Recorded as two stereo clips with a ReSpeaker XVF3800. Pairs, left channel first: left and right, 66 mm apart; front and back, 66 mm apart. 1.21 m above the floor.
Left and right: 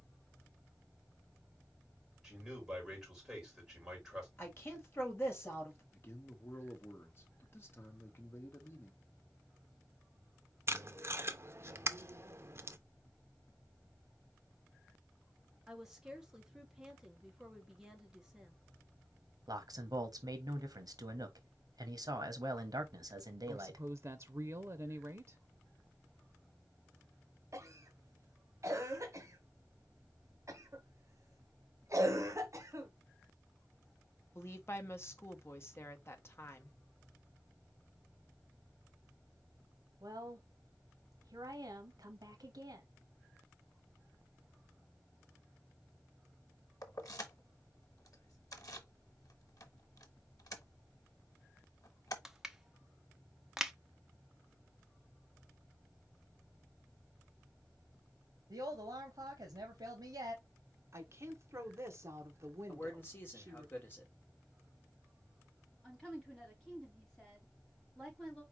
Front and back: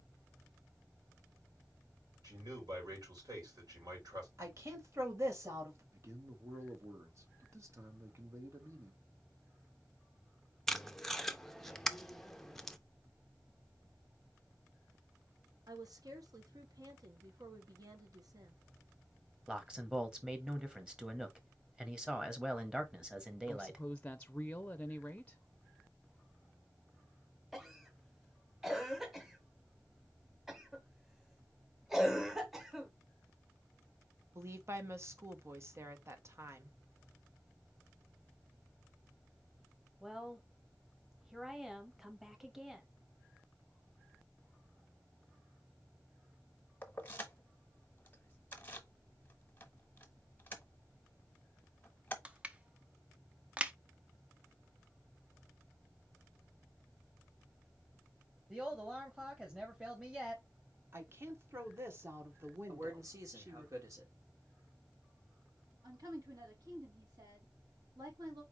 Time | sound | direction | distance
2.2 | a man speaking | 175° right | 4 m
4.4 | a woman speaking | 140° left | 2.5 m
5.9 | a man speaking | 140° left | 1.3 m
10.7 | tape being pulled | 85° right | 0.5 m
15.7 | a woman speaking | 170° right | 1.2 m
19.5 | a man speaking | 100° right | 1.3 m
23.5 | a woman speaking | 65° right | 0.5 m
27.5 | a cough | 95° right | 0.9 m
34.4 | a woman speaking | 135° left | 0.9 m
40.0 | a woman speaking | 95° right | 1.1 m
46.8 | keys jangling | 60° left | 1.1 m
52.2 | crushing | 170° right | 0.6 m
58.5 | a woman speaking | 100° right | 1.3 m
60.9 | a woman speaking | 130° right | 1.3 m
62.7 | a man speaking | 145° left | 1.9 m
65.8 | a woman speaking | 170° left | 3.5 m